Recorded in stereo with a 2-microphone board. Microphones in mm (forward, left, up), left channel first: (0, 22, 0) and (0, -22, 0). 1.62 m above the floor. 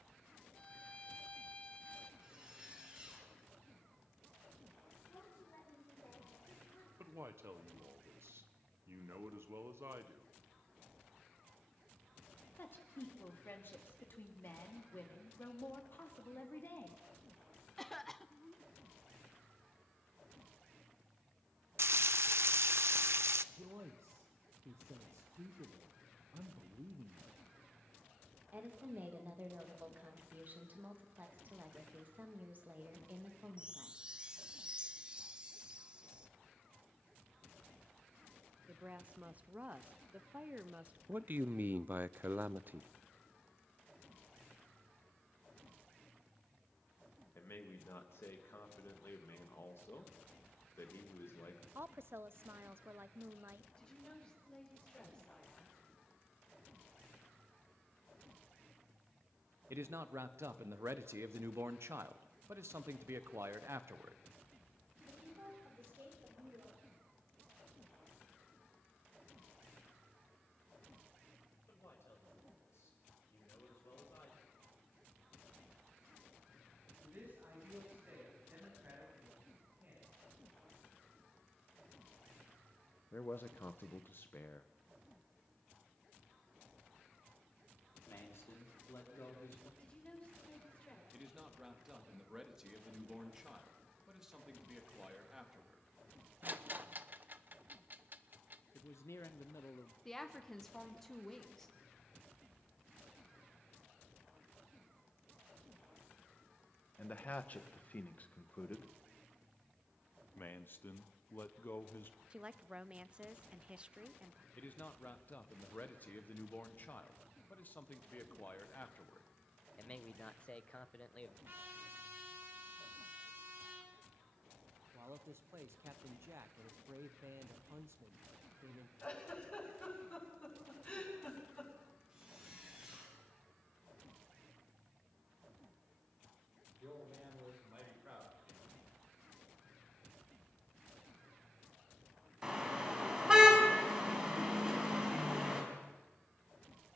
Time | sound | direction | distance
0.6 | a violin | 30° left (ahead or behind) | 1.3 m
2.2 | a zipper | 20° right (ahead or behind) | 5.5 m
5.1 | a woman speaking | 70° left (ahead or behind) | 7 m
7.0 | a man speaking | 65° right (ahead or behind) | 1.5 m
12.6 | a woman speaking | 50° left (ahead or behind) | 3 m
17.8 | a cough | 5° left (ahead or behind) | 0.8 m
21.8 | frying | 70° right (ahead or behind) | 0.5 m
23.5 | a man speaking | 75° right (ahead or behind) | 1.1 m
28.5 | a woman speaking | 40° right (ahead or behind) | 2.5 m
33.6 | a chime | 20° right (ahead or behind) | 0.6 m
38.7 | a woman speaking | 35° right (ahead or behind) | 0.6 m
41.1 | a man speaking | 45° right (ahead or behind) | 0.5 m
47.4 | a man speaking | 65° left (ahead or behind) | 2.5 m
51.8 | a woman speaking | 60° right (ahead or behind) | 0.7 m
53.8 | a woman speaking | 25° left (ahead or behind) | 7 m
59.7 | a man speaking | 75° right (ahead or behind) | 1.2 m
65.0 | a woman speaking | 65° right (ahead or behind) | 6.5 m
71.7 | a man speaking | 85° left | 7 m
77.0 | a man speaking | 45° right (ahead or behind) | 9.5 m
83.1 | a man speaking | 50° left (ahead or behind) | 0.9 m
88.1 | a man speaking | 80° left | 4 m
89.8 | a woman speaking | 30° left (ahead or behind) | 7 m
91.1 | a man speaking | 10° right (ahead or behind) | 3 m
96.4 | a rattle | 45° right (ahead or behind) | 0.8 m
98.7 | a man speaking | 80° left | 0.8 m
100.0 | a woman speaking | 10° left (ahead or behind) | 1.4 m
107.0 | a man speaking | 35° left (ahead or behind) | 1.5 m
110.3 | a man speaking | 50° left (ahead or behind) | 1.2 m
112.3 | a woman speaking | 25° right (ahead or behind) | 0.7 m
114.5 | a man speaking | 40° left (ahead or behind) | 1.5 m
119.8 | a man speaking | 30° left (ahead or behind) | 0.7 m
121.5 | a trumpet | 55° right (ahead or behind) | 3 m
124.9 | a man speaking | 65° right (ahead or behind) | 1.2 m
129.0 | a giggle | 35° left (ahead or behind) | 8.5 m
132.1 | a zipper | 15° right (ahead or behind) | 8.5 m
136.8 | a man speaking | 30° right (ahead or behind) | 7.5 m
142.4 | a car horn | 15° right (ahead or behind) | 5 m